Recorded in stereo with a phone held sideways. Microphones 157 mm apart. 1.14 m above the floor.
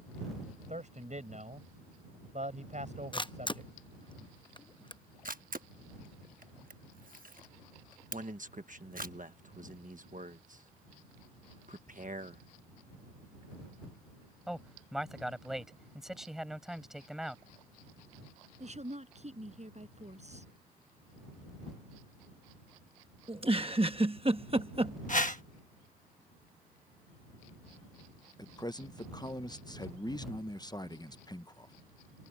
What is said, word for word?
Thurston did know, but he passed over the subject. One inscription that he left was in these words: prepare. Oh, Martha got up late and said she had no time to take them out. They shall not keep me here by force. At present, the colonists had reason on their side against Pencroft.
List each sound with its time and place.
0.7 s a man speaking: 55° right (ahead or behind)
3.1 s a camera shutter: 35° left (ahead or behind)
5.2 s a camera shutter: 70° right (ahead or behind)
8.1 s a man speaking: 60° right (ahead or behind)
14.5 s a man speaking: 5° right (ahead or behind)
18.6 s a woman speaking: 50° right (ahead or behind)
23.3 s a giggle: 40° right (ahead or behind)
25.1 s a whoosh: 60° left (ahead or behind)
28.4 s a man speaking: 30° left (ahead or behind)